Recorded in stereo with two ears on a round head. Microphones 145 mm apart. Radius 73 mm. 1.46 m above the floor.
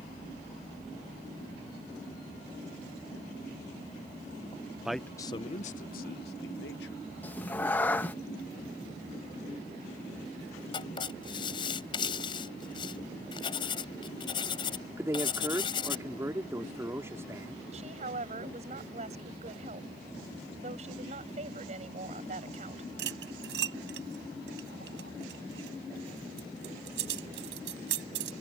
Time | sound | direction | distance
4.8 | a man speaking | 5° right (ahead or behind) | ?
7.2 | a cat meowing | 10° left (ahead or behind) | ?
10.7 | writing | 30° left (ahead or behind) | ?
15.0 | a man speaking | 15° right (ahead or behind) | ?
17.7 | a woman speaking | 45° right (ahead or behind) | ?
23.0 | cutlery clinking | 85° right | ?